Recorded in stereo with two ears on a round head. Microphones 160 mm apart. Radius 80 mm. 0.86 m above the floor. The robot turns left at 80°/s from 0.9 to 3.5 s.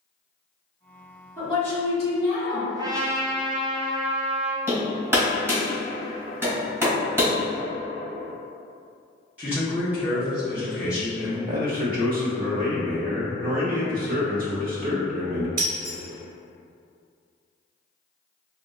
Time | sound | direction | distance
1.4 | a woman speaking | 160° left | 1.8 m
2.7 | a trumpet | 25° right (ahead or behind) | 0.5 m
4.7 | hammering | 15° right (ahead or behind) | 1.8 m
9.4 | a man speaking | 10° right (ahead or behind) | 1.9 m
11.5 | a man speaking | 55° right (ahead or behind) | 1.1 m
15.6 | breaking glass | 50° right (ahead or behind) | 1.7 m